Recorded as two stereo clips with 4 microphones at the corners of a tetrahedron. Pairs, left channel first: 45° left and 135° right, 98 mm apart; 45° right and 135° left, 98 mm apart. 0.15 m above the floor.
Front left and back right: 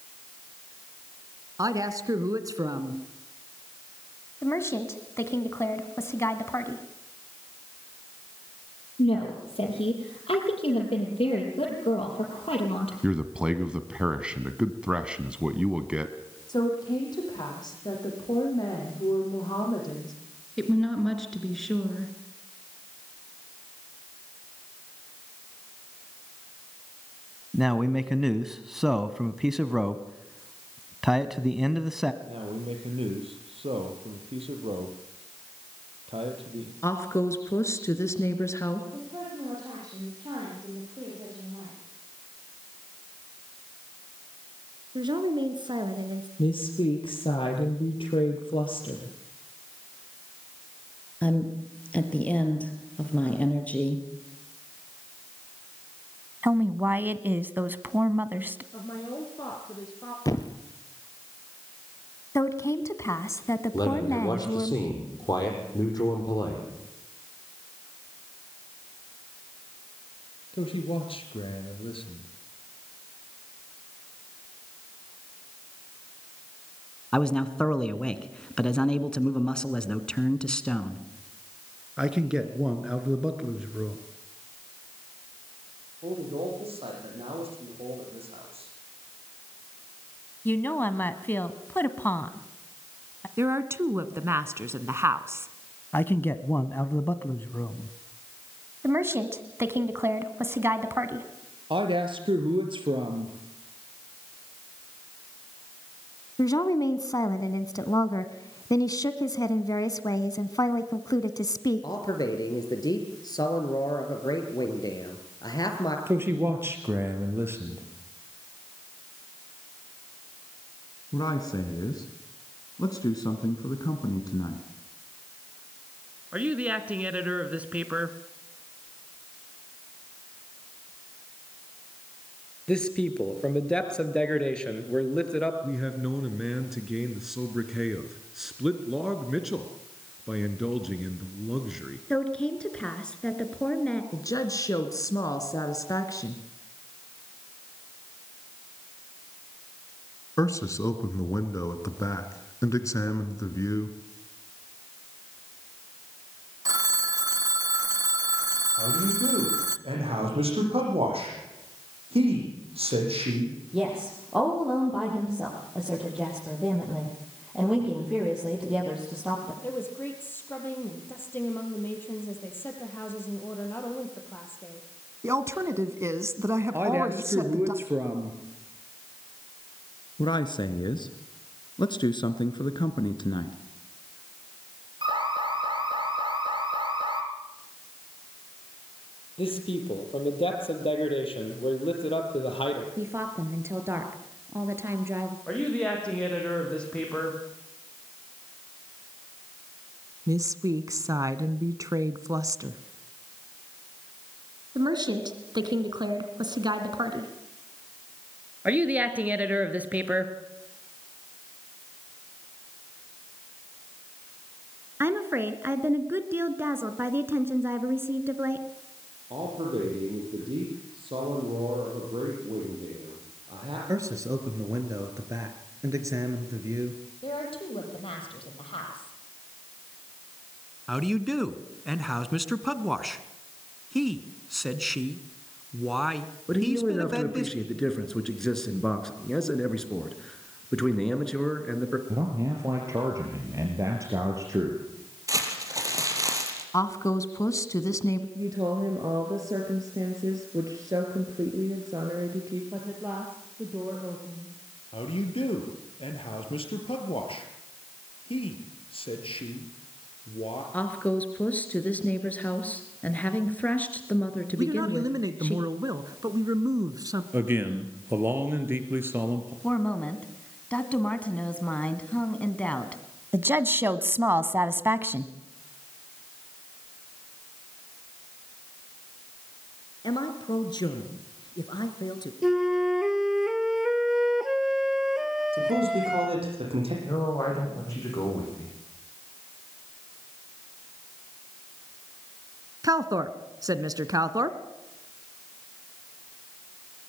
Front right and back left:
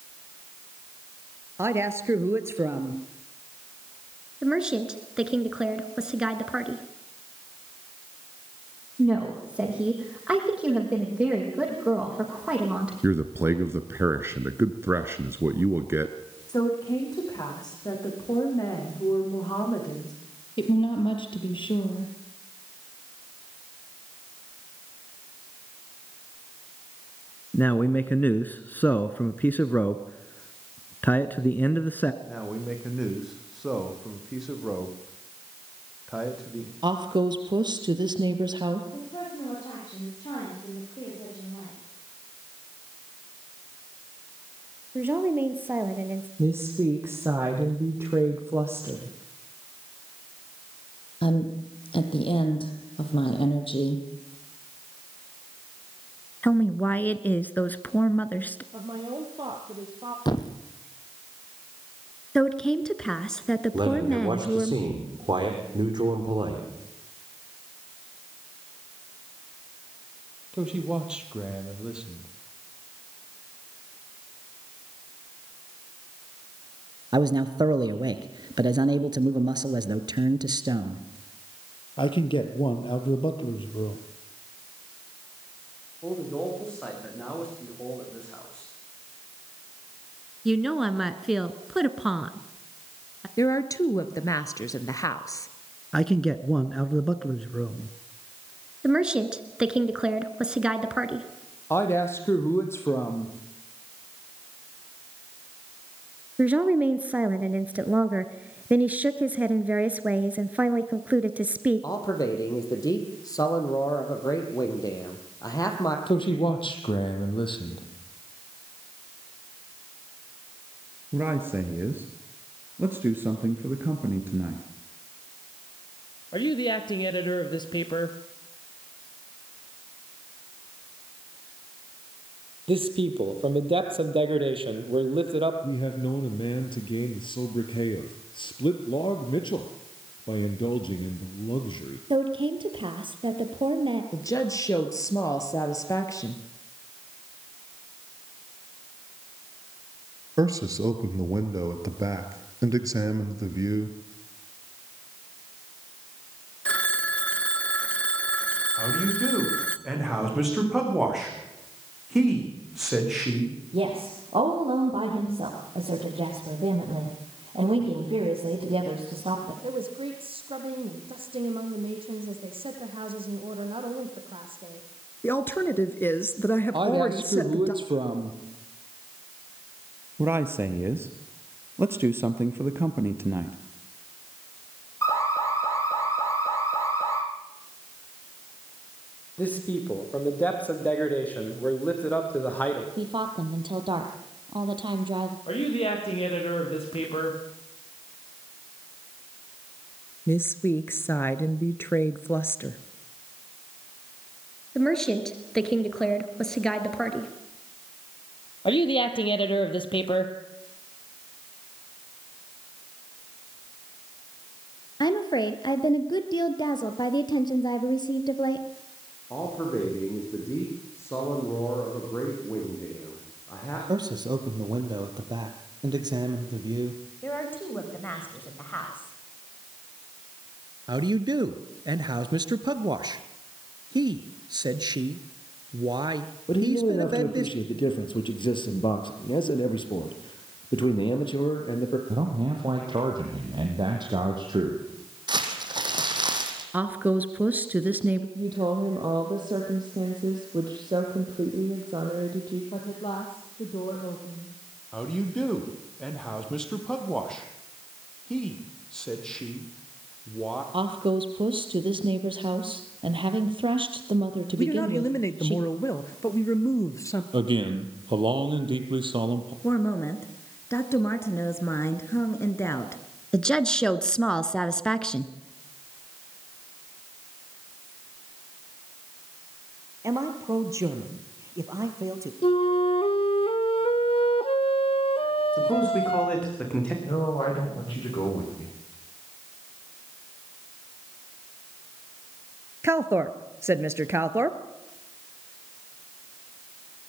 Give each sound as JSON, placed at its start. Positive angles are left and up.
{"t": 1.6, "sound": "a woman speaking", "azimuth_deg": -170, "distance_m": 2.0}
{"t": 4.4, "sound": "a woman speaking", "azimuth_deg": 60, "distance_m": 1.7}
{"t": 9.0, "sound": "a woman speaking", "azimuth_deg": 55, "distance_m": 5.0}
{"t": 13.0, "sound": "a man speaking", "azimuth_deg": 160, "distance_m": 1.1}
{"t": 16.5, "sound": "a woman speaking", "azimuth_deg": 0, "distance_m": 9.0}
{"t": 20.6, "sound": "a woman speaking", "azimuth_deg": -40, "distance_m": 3.0}
{"t": 27.5, "sound": "a man speaking", "azimuth_deg": -55, "distance_m": 1.0}
{"t": 32.2, "sound": "a man speaking", "azimuth_deg": -140, "distance_m": 4.5}
{"t": 36.8, "sound": "a woman speaking", "azimuth_deg": 100, "distance_m": 3.0}
{"t": 38.9, "sound": "a woman speaking", "azimuth_deg": -85, "distance_m": 9.0}
{"t": 45.0, "sound": "a woman speaking", "azimuth_deg": -160, "distance_m": 2.5}
{"t": 46.4, "sound": "a woman speaking", "azimuth_deg": 70, "distance_m": 3.5}
{"t": 51.2, "sound": "a woman speaking", "azimuth_deg": -30, "distance_m": 3.5}
{"t": 56.4, "sound": "a woman speaking", "azimuth_deg": -90, "distance_m": 1.1}
{"t": 58.7, "sound": "a woman speaking", "azimuth_deg": 100, "distance_m": 3.5}
{"t": 60.2, "sound": "a thud", "azimuth_deg": -5, "distance_m": 1.6}
{"t": 62.4, "sound": "a woman speaking", "azimuth_deg": 30, "distance_m": 1.5}
{"t": 63.7, "sound": "a man speaking", "azimuth_deg": 95, "distance_m": 6.0}
{"t": 70.5, "sound": "a man speaking", "azimuth_deg": 55, "distance_m": 4.0}
{"t": 77.1, "sound": "a man speaking", "azimuth_deg": 125, "distance_m": 1.8}
{"t": 82.0, "sound": "a man speaking", "azimuth_deg": -55, "distance_m": 2.5}
{"t": 86.0, "sound": "a man speaking", "azimuth_deg": -125, "distance_m": 9.5}
{"t": 90.5, "sound": "a woman speaking", "azimuth_deg": 50, "distance_m": 1.2}
{"t": 93.4, "sound": "a woman speaking", "azimuth_deg": -80, "distance_m": 1.5}
{"t": 95.9, "sound": "a man speaking", "azimuth_deg": 30, "distance_m": 1.0}
{"t": 98.8, "sound": "a woman speaking", "azimuth_deg": -155, "distance_m": 1.5}
{"t": 101.7, "sound": "a woman speaking", "azimuth_deg": -110, "distance_m": 3.5}
{"t": 106.4, "sound": "a woman speaking", "azimuth_deg": 70, "distance_m": 1.3}
{"t": 111.8, "sound": "a man speaking", "azimuth_deg": 0, "distance_m": 3.5}
{"t": 116.1, "sound": "a man speaking", "azimuth_deg": -70, "distance_m": 4.0}
{"t": 121.1, "sound": "a man speaking", "azimuth_deg": 75, "distance_m": 2.5}
{"t": 126.3, "sound": "a woman speaking", "azimuth_deg": -60, "distance_m": 1.9}
{"t": 132.7, "sound": "a man speaking", "azimuth_deg": 125, "distance_m": 3.0}
{"t": 135.6, "sound": "a man speaking", "azimuth_deg": -50, "distance_m": 1.9}
{"t": 142.1, "sound": "a woman speaking", "azimuth_deg": 125, "distance_m": 3.0}
{"t": 144.1, "sound": "a woman speaking", "azimuth_deg": 0, "distance_m": 2.0}
{"t": 150.4, "sound": "a man speaking", "azimuth_deg": 95, "distance_m": 2.5}
{"t": 156.7, "sound": "a phone ringing", "azimuth_deg": -115, "distance_m": 0.8}
{"t": 158.8, "sound": "a man speaking", "azimuth_deg": -140, "distance_m": 9.5}
{"t": 163.7, "sound": "a woman speaking", "azimuth_deg": 145, "distance_m": 5.5}
{"t": 169.6, "sound": "a woman speaking", "azimuth_deg": 115, "distance_m": 5.0}
{"t": 175.2, "sound": "a woman speaking", "azimuth_deg": -95, "distance_m": 1.4}
{"t": 176.7, "sound": "a woman speaking", "azimuth_deg": 160, "distance_m": 3.5}
{"t": 180.2, "sound": "a man speaking", "azimuth_deg": 70, "distance_m": 1.9}
{"t": 185.0, "sound": "an alarm", "azimuth_deg": -100, "distance_m": 5.5}
{"t": 189.4, "sound": "a man speaking", "azimuth_deg": 25, "distance_m": 5.0}
{"t": 193.0, "sound": "a woman speaking", "azimuth_deg": 165, "distance_m": 3.5}
{"t": 195.5, "sound": "a woman speaking", "azimuth_deg": -35, "distance_m": 7.5}
{"t": 200.3, "sound": "a woman speaking", "azimuth_deg": -100, "distance_m": 1.4}
{"t": 204.8, "sound": "a woman speaking", "azimuth_deg": -130, "distance_m": 2.5}
{"t": 208.7, "sound": "a woman speaking", "azimuth_deg": -60, "distance_m": 2.5}
{"t": 215.0, "sound": "a woman speaking", "azimuth_deg": -75, "distance_m": 2.0}
{"t": 219.3, "sound": "a man speaking", "azimuth_deg": -110, "distance_m": 6.5}
{"t": 223.9, "sound": "a man speaking", "azimuth_deg": 170, "distance_m": 3.0}
{"t": 227.2, "sound": "a woman speaking", "azimuth_deg": 25, "distance_m": 8.0}
{"t": 230.9, "sound": "a man speaking", "azimuth_deg": 135, "distance_m": 1.6}
{"t": 236.5, "sound": "a man speaking", "azimuth_deg": -40, "distance_m": 3.0}
{"t": 242.1, "sound": "a man speaking", "azimuth_deg": 170, "distance_m": 3.5}
{"t": 245.3, "sound": "crumpling", "azimuth_deg": 170, "distance_m": 4.0}
{"t": 246.7, "sound": "a woman speaking", "azimuth_deg": 75, "distance_m": 1.8}
{"t": 248.3, "sound": "a woman speaking", "azimuth_deg": 175, "distance_m": 3.0}
{"t": 252.7, "sound": "a woman speaking", "azimuth_deg": -65, "distance_m": 3.5}
{"t": 254.9, "sound": "a man speaking", "azimuth_deg": 35, "distance_m": 4.5}
{"t": 260.7, "sound": "a woman speaking", "azimuth_deg": 120, "distance_m": 3.0}
{"t": 264.6, "sound": "a man speaking", "azimuth_deg": -95, "distance_m": 1.6}
{"t": 267.3, "sound": "a man speaking", "azimuth_deg": 160, "distance_m": 3.0}
{"t": 269.6, "sound": "a woman speaking", "azimuth_deg": -20, "distance_m": 1.8}
{"t": 273.3, "sound": "a woman speaking", "azimuth_deg": -115, "distance_m": 1.1}
{"t": 280.0, "sound": "a man speaking", "azimuth_deg": 80, "distance_m": 3.0}
{"t": 282.4, "sound": "a flute", "azimuth_deg": -50, "distance_m": 0.8}
{"t": 285.5, "sound": "a man speaking", "azimuth_deg": -125, "distance_m": 8.0}
{"t": 287.0, "sound": "a man speaking", "azimuth_deg": -10, "distance_m": 9.0}
{"t": 292.8, "sound": "a woman speaking", "azimuth_deg": -170, "distance_m": 1.5}